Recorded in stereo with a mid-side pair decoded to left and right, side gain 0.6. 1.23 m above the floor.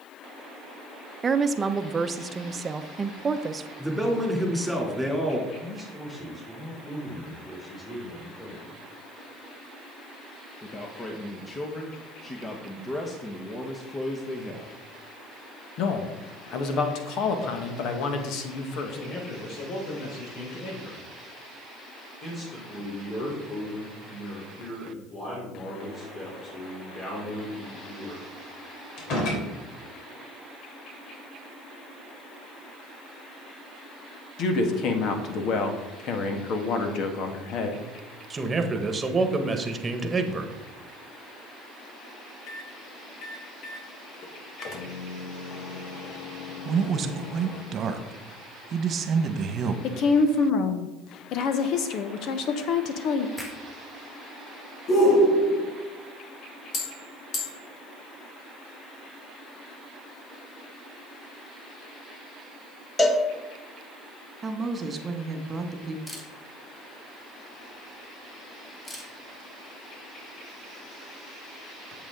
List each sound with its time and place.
1.2 s a woman speaking: 25° right, 0.8 m
3.8 s a man speaking: straight ahead, 3 m
5.5 s a man speaking: 20° left, 4 m
10.6 s a man speaking: 25° left, 1.2 m
15.8 s a man speaking: 65° left, 1.6 m
18.9 s a man speaking: 65° left, 4 m
22.2 s a man speaking: 45° left, 3.5 m
29.0 s a door slam: 65° left, 3 m
34.4 s a woman speaking: 60° left, 1.6 m
38.3 s a man speaking: 25° right, 1.4 m
42.5 s a microwave: 55° left, 1.4 m
46.6 s a man speaking: 45° right, 1.2 m
49.8 s a woman speaking: 60° left, 0.8 m
53.4 s a finger snap: 20° left, 4 m
54.9 s a shout: 50° left, 2 m
56.7 s a bell: 50° left, 3.5 m
63.0 s a cowbell: 20° left, 1.4 m
64.4 s a woman speaking: 30° right, 1.5 m
66.1 s a camera shutter: 30° left, 3 m